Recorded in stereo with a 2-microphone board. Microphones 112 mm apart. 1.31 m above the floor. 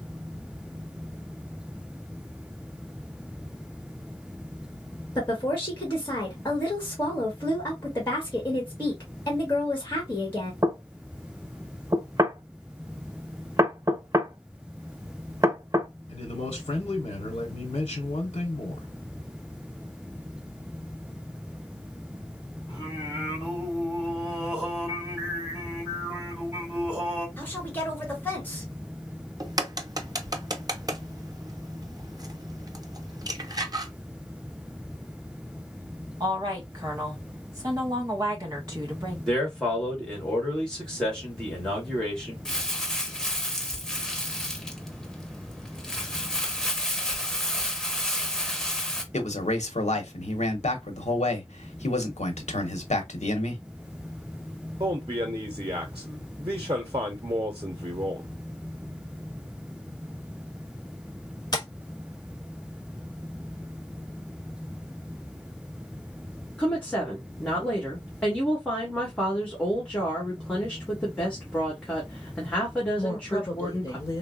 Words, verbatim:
But before she could decide, a little swallow flew up with the basket in its beak, and the girl was happy again. And in the most friendly manner, let me mention one thing more. How shall we get over the fence? All right, Colonel. Send along a wagon or two to bring... There followed in orderly succession the inauguration... It was a race for life, and he ran backward the whole way. He wasn't going to turn his back to the enemy. Don't be uneasy, Axel. We shall find more than we want. Come at seven, not later, and you will find my father's old jar replenished with the best broadcut and half a dozen churchwarden...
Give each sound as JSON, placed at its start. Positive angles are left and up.
{"t": 5.2, "sound": "a woman speaking", "side_deg": 20, "distance_m": 1.2}
{"t": 10.6, "sound": "knocking", "side_deg": -30, "distance_m": 0.6}
{"t": 16.1, "sound": "a man speaking", "side_deg": 70, "distance_m": 1.0}
{"t": 22.7, "sound": "singing", "side_deg": -10, "distance_m": 2.0}
{"t": 27.4, "sound": "a woman speaking", "side_deg": 15, "distance_m": 1.5}
{"t": 29.4, "sound": "a crack", "side_deg": -35, "distance_m": 0.5}
{"t": 36.2, "sound": "a woman speaking", "side_deg": -30, "distance_m": 1.5}
{"t": 39.3, "sound": "a man speaking", "side_deg": 5, "distance_m": 1.7}
{"t": 42.5, "sound": "crumpling", "side_deg": 5, "distance_m": 0.7}
{"t": 49.1, "sound": "a man speaking", "side_deg": 85, "distance_m": 0.9}
{"t": 54.8, "sound": "a man speaking", "side_deg": -45, "distance_m": 0.6}
{"t": 61.5, "sound": "tapping", "side_deg": 35, "distance_m": 1.1}
{"t": 66.6, "sound": "a woman speaking", "side_deg": 10, "distance_m": 1.2}
{"t": 73.0, "sound": "a woman speaking", "side_deg": 40, "distance_m": 0.6}